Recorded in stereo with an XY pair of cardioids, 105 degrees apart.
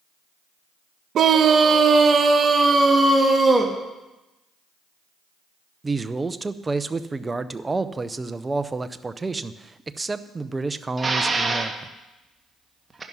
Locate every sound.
1.1 s a scream: 60° right, 1.4 m; by 3.7 s 15° right, 2 m
5.8 s a man speaking: 20° right, 0.8 m
11.0 s dishes clattering: 20° right, 1.7 m